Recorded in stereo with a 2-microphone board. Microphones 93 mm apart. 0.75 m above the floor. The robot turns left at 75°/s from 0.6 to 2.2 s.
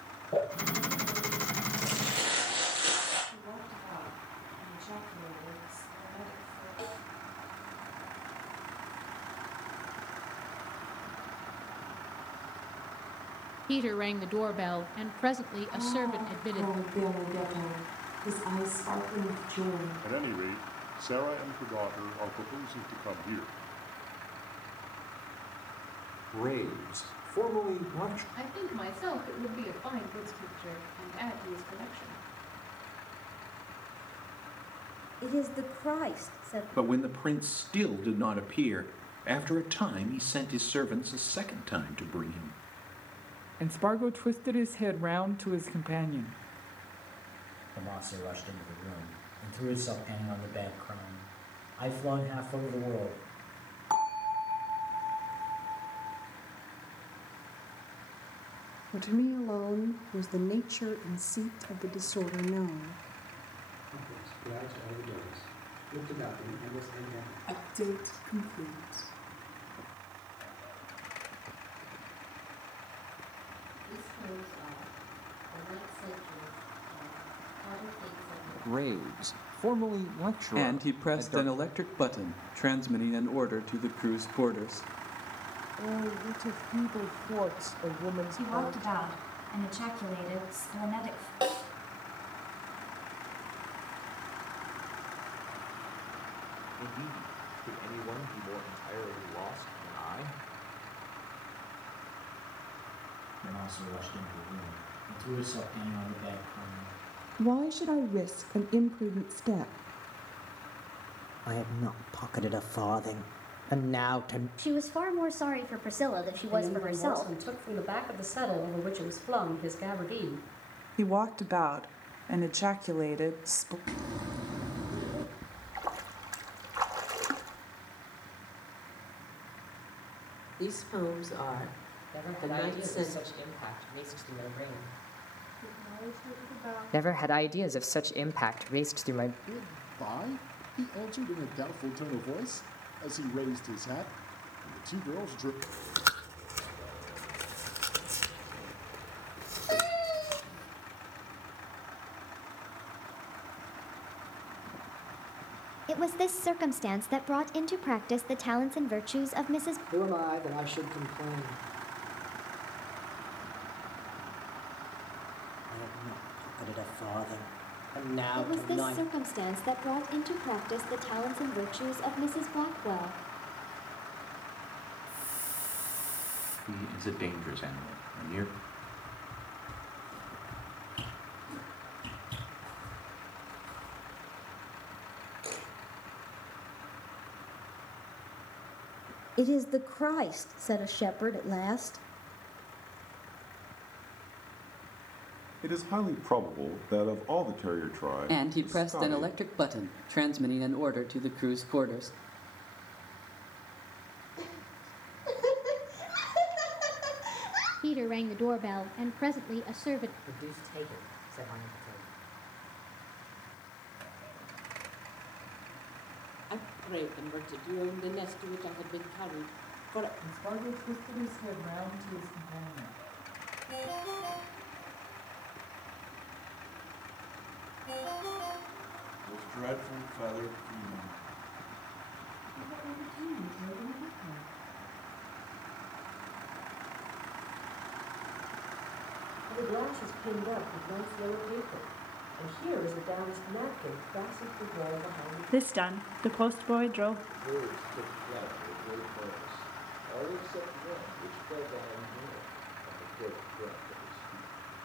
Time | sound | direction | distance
0.3 | crumpling | 60° left (ahead or behind) | 9 m
3.3 | a woman speaking | 85° right | 7 m
6.8 | a snare drum | 70° left (ahead or behind) | 2 m
13.7 | a woman speaking | centre (ahead or behind) | 0.8 m
15.7 | a woman speaking | 30° right (ahead or behind) | 5.5 m
20.0 | a man speaking | 50° right (ahead or behind) | 1.2 m
26.3 | a man speaking | 30° left (ahead or behind) | 2.5 m
28.3 | a woman speaking | 5° right (ahead or behind) | 5.5 m
35.2 | a woman speaking | 30° left (ahead or behind) | 1.7 m
36.8 | a man speaking | 15° right (ahead or behind) | 1.5 m
43.6 | a man speaking | 20° right (ahead or behind) | 0.7 m
47.8 | a man speaking | 25° right (ahead or behind) | 4 m
53.9 | a bell | 50° right (ahead or behind) | 5.5 m
58.9 | a woman speaking | 35° left (ahead or behind) | 1.0 m
63.9 | a man speaking | 80° right | 9.5 m
67.5 | a woman speaking | 20° left (ahead or behind) | 5.5 m
73.9 | a woman speaking | 45° right (ahead or behind) | 9.5 m
78.7 | a man speaking | 40° right (ahead or behind) | 0.5 m
80.5 | a man speaking | 30° left (ahead or behind) | 0.9 m
85.8 | a woman speaking | 35° right (ahead or behind) | 0.9 m
88.4 | a woman speaking | centre (ahead or behind) | 8 m
91.4 | a snare drum | 55° right (ahead or behind) | 4.5 m
96.8 | a man speaking | 30° left (ahead or behind) | 1.8 m
103.4 | a man speaking | 50° right (ahead or behind) | 6 m
107.4 | a woman speaking | 45° right (ahead or behind) | 0.7 m
111.5 | a man speaking | 40° left (ahead or behind) | 0.6 m
114.6 | a woman speaking | 25° right (ahead or behind) | 1.6 m
116.5 | a woman speaking | 25° right (ahead or behind) | 3 m
121.0 | a woman speaking | 30° right (ahead or behind) | 0.8 m
123.9 | breathing | 50° right (ahead or behind) | 1.9 m
125.4 | a splash | 40° right (ahead or behind) | 1.0 m
130.6 | a woman speaking | 45° left (ahead or behind) | 3 m
132.1 | a man speaking | 40° left (ahead or behind) | 4 m
135.6 | a woman speaking | 35° right (ahead or behind) | 6 m
136.9 | a man speaking | 35° left (ahead or behind) | 0.6 m
139.5 | a man speaking | 50° left (ahead or behind) | 1.1 m
145.6 | chewing | 30° right (ahead or behind) | 0.9 m
149.4 | a cat meowing | 50° left (ahead or behind) | 3 m
155.9 | a woman speaking | centre (ahead or behind) | 0.6 m
159.9 | a man speaking | 70° right (ahead or behind) | 1.8 m
165.7 | a man speaking | 55° left (ahead or behind) | 1.8 m
168.4 | a woman speaking | 70° left (ahead or behind) | 1.8 m
175.1 | a hiss | 20° right (ahead or behind) | 3.5 m
176.7 | a man speaking | 15° left (ahead or behind) | 2 m
178.6 | a whoosh | 60° right (ahead or behind) | 6.5 m
185.4 | a camera shutter | 75° right (ahead or behind) | 4 m
189.4 | a woman speaking | 40° left (ahead or behind) | 0.9 m
195.6 | a man speaking | 30° right (ahead or behind) | 1.3 m
198.3 | a man speaking | 45° right (ahead or behind) | 1.1 m
204.4 | laughter | 40° left (ahead or behind) | 4.5 m
207.8 | a woman speaking | 10° right (ahead or behind) | 0.7 m
210.3 | a man speaking | 30° right (ahead or behind) | 3 m
216.5 | a woman speaking | 65° left (ahead or behind) | 1.9 m
220.2 | a man speaking | 40° right (ahead or behind) | 5 m
223.7 | a ringtone | 15° right (ahead or behind) | 6.5 m
229.3 | a man speaking | centre (ahead or behind) | 5.5 m
232.6 | a woman speaking | 45° right (ahead or behind) | 4.5 m
239.5 | a woman speaking | 80° right | 3.5 m
245.5 | a woman speaking | 20° right (ahead or behind) | 0.9 m
247.3 | a man speaking | 70° right (ahead or behind) | 2 m